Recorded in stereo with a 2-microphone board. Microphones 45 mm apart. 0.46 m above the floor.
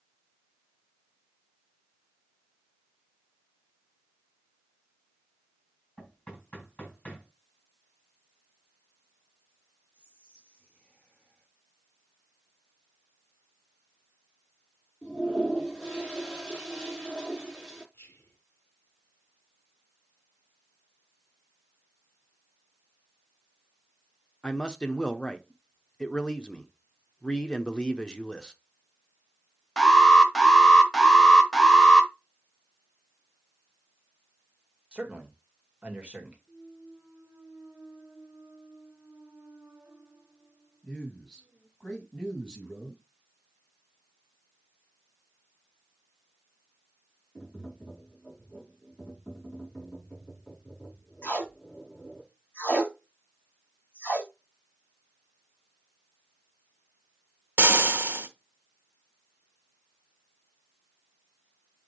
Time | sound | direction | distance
6.0 | knocking | 25° left (ahead or behind) | 4.5 m
9.9 | whispering | 25° left (ahead or behind) | 4 m
15.0 | a toilet flushing | 10° left (ahead or behind) | 5 m
17.9 | whispering | 50° left (ahead or behind) | 1.5 m
24.4 | a man speaking | 20° left (ahead or behind) | 0.7 m
29.8 | an alarm | 10° left (ahead or behind) | 1.2 m
34.9 | a man speaking | 20° right (ahead or behind) | 1.8 m
36.5 | a clunk | 45° right (ahead or behind) | 2.5 m
40.8 | a man speaking | 10° left (ahead or behind) | 2.5 m
47.4 | tapping | 10° left (ahead or behind) | 4 m
51.2 | tape being pulled | 35° left (ahead or behind) | 3 m
57.6 | frying | 50° right (ahead or behind) | 0.8 m